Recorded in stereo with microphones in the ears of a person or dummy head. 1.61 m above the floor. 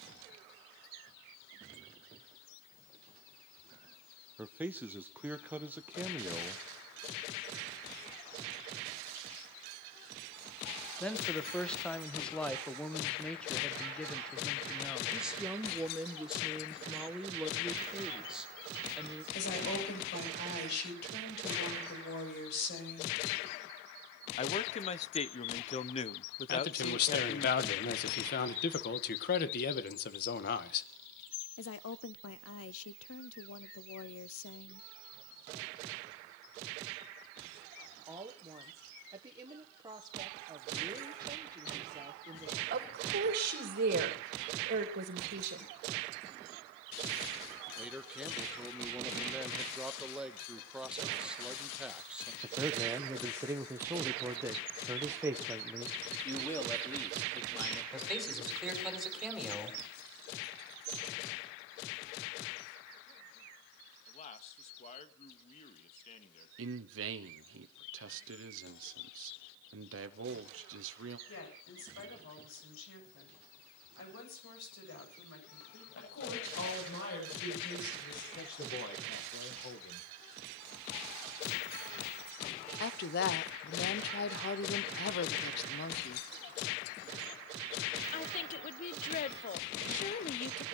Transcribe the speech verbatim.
Her face is as clear-cut as a cameo. Then for the first time in his life, a woman's nature had been given to him to know. This young woman was named Molly Ludwig Hayes. And as I opened my eyes, she turned to one of the warriors, saying, I worked in my stateroom until noon. Atherton was staring about him as if he found it difficult to credit the evidence of his own eyes. As I opened my eyes, she turned to one of the warriors, saying, all at once, at the imminent prospect of really changing himself in the... Of course she's there. Eric was impatient. Later, Campbell told me one of the men had dropped a leg through crossing slug and tacks. The third man, who had been sitting with his shoulder toward Dick, turned his face slightly. You will, at least, take mine. Her face is as clear-cut as a cameo. At last, the squire grew weary of standing there. In vain, he protested his innocence and divulged his real... Yet, in spite of all this enchantment, I once more stood out from my complete... Of course, all admired the good taste of this. Catch the boy, halfway, hold him. After that, the man tried harder than ever to catch the monkey. I think it would be dreadful. Surely you could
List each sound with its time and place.
4.4 s a man speaking: 10° right (ahead or behind), 0.6 m
11.0 s a man speaking: 10° left (ahead or behind), 1.1 m
15.1 s a woman speaking: 5° right (ahead or behind), 0.9 m
19.3 s a woman speaking: 60° left (ahead or behind), 8 m
24.4 s a man speaking: 40° left (ahead or behind), 0.8 m
26.5 s a man speaking: 55° left (ahead or behind), 1.5 m
31.6 s a woman speaking: 80° left, 0.6 m
38.1 s a woman speaking: 25° right (ahead or behind), 1.5 m
42.7 s a woman speaking: 55° right (ahead or behind), 3 m
47.8 s a man speaking: 5° right (ahead or behind), 1.1 m
52.4 s a man speaking: 10° right (ahead or behind), 0.9 m
56.2 s a man speaking: 15° left (ahead or behind), 3 m
57.9 s a man speaking: centre (ahead or behind), 5.5 m
64.1 s a man speaking: 40° left (ahead or behind), 1.7 m
66.6 s a man speaking: 80° right, 1.0 m
71.3 s a woman speaking: 90° left, 8.5 m
76.0 s a woman speaking: 75° left (ahead or behind), 9 m
78.3 s a man speaking: 60° left (ahead or behind), 1.8 m
82.8 s a woman speaking: 60° left (ahead or behind), 0.9 m
88.1 s a woman speaking: 45° left (ahead or behind), 0.7 m